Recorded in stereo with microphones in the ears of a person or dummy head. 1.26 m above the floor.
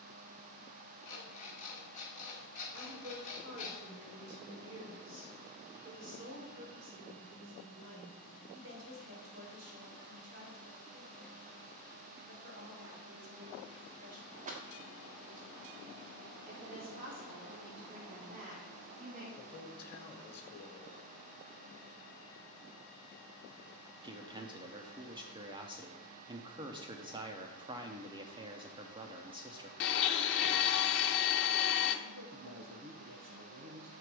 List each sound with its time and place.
1.0 s an alarm clock: 45° left (ahead or behind), 1.5 m
2.7 s a woman speaking: 45° right (ahead or behind), 3 m
8.5 s a woman speaking: 45° right (ahead or behind), 2.5 m
14.5 s keys jangling: 35° right (ahead or behind), 1.2 m
16.5 s a woman speaking: 40° right (ahead or behind), 1.4 m
19.4 s a man speaking: 45° left (ahead or behind), 1.0 m
24.0 s a man speaking: 20° right (ahead or behind), 0.6 m
29.8 s a blender: 60° left (ahead or behind), 0.7 m
32.0 s a man speaking: 60° right (ahead or behind), 1.0 m